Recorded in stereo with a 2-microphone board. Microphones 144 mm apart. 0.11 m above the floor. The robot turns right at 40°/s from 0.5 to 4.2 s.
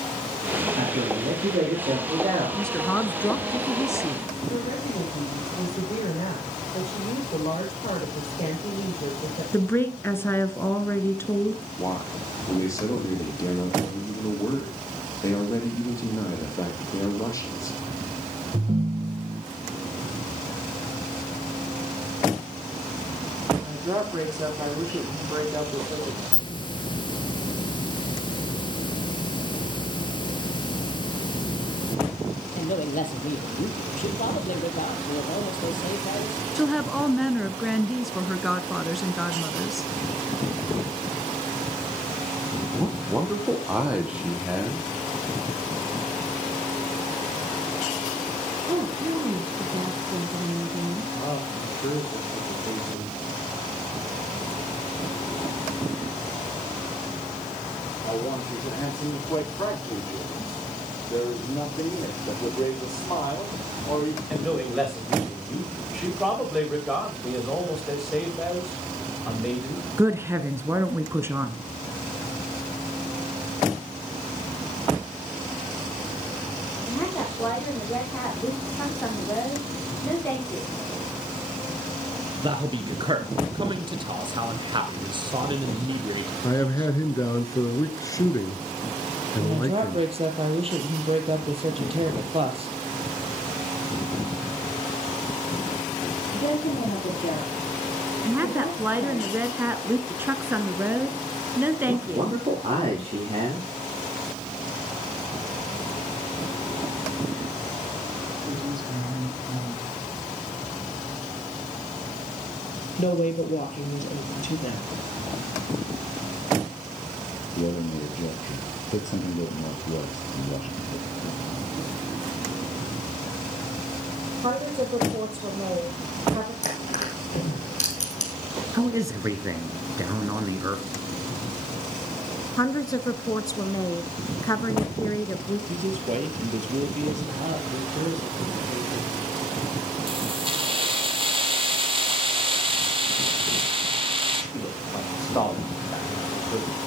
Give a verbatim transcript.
Mister Hobbs dropped into his seat. Her retinal was severe enough, but she used a large part of her scanty leisure to... The break, as I have already told. Why? When they settled here, they dare not tell you even a word. They already even deny the fact that they are Russians. When a drought breaks up, I wish it would break up with it. She'll have all manner of grandees for her godfathers and godmothers. What wonderful eyes she has. Oh, really? Oh, sure. I want you to answer me quite frankly, dear. There is nothing in it that would raise a smile, or even... And knowing less of me than you, she probably regards me as almost as safe as a maiden. Good heavens, why don't we push on? Can I that slider and the red hat boots trunks on the road? No, thank you. That'll be the Kirk, coming to tell us how unhappy is sodden and inebriated. I have had him down for a week's shooting. When a drought breaks up, I wish it wouldn't break up with such a terrible fuss. And have that blighter in the red hat lift the trucks on the road? No, thank you. Wonderful eyes she has. No way but walking was open to them. The other may object. Take something that northwest in Washington. Hundreds of reports were made. How is everything down on the earth? Hundreds of reports were made, covering a period of weeks. He is white, and this will be as hot as Stalin.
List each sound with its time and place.
0.8 s a man speaking: 110° right, 6.5 m; by 2.6 s 35° right, 6.5 m
2.5 s a woman speaking: 5° left (ahead or behind), 1.1 m; by 4.3 s 20° left (ahead or behind), 1.1 m
4.5 s a woman speaking: 45° left (ahead or behind), 8.5 m
9.5 s a woman speaking: 15° left (ahead or behind), 1.8 m
11.8 s a man speaking: 20° left (ahead or behind), 4.5 m
18.5 s a ringtone: 45° right (ahead or behind), 0.7 m
23.6 s a woman speaking: 25° right (ahead or behind), 7 m
26.3 s a hiss: 35° left (ahead or behind), 0.7 m
32.6 s a man speaking: 65° left (ahead or behind), 3 m
36.5 s a woman speaking: centre (ahead or behind), 1.1 m
42.8 s a man speaking: 10° right (ahead or behind), 3 m
48.7 s a woman speaking: 35° right (ahead or behind), 2 m
51.1 s a man speaking: 30° left (ahead or behind), 8.5 m
58.0 s a man speaking: 25° left (ahead or behind), 9 m
64.3 s a man speaking: centre (ahead or behind), 9 m
70.0 s a woman speaking: 15° right (ahead or behind), 1.2 m
76.9 s a woman speaking: 15° left (ahead or behind), 7 m
82.4 s a man speaking: 35° right (ahead or behind), 1.8 m
86.4 s a man speaking: 25° left (ahead or behind), 1.5 m
89.4 s a woman speaking: 40° right (ahead or behind), 3 m
96.3 s a woman speaking: 60° left (ahead or behind), 6 m
98.2 s a woman speaking: 15° right (ahead or behind), 1.3 m
101.8 s a man speaking: 45° right (ahead or behind), 6.5 m
108.5 s a man speaking: 30° right (ahead or behind), 6 m
113.0 s a woman speaking: 60° left (ahead or behind), 3.5 m
117.6 s a man speaking: 60° left (ahead or behind), 2 m
124.4 s a woman speaking: 35° right (ahead or behind), 5.5 m
126.6 s crushing: 55° left (ahead or behind), 4 m
128.7 s a man speaking: 20° right (ahead or behind), 1.6 m
132.6 s a woman speaking: 25° left (ahead or behind), 1.2 m
135.7 s a man speaking: 55° right (ahead or behind), 2.5 m
137.3 s a man speaking: 55° right (ahead or behind), 4 m
140.1 s keys jangling: 40° right (ahead or behind), 2.5 m
144.5 s a man speaking: 25° left (ahead or behind), 4.5 m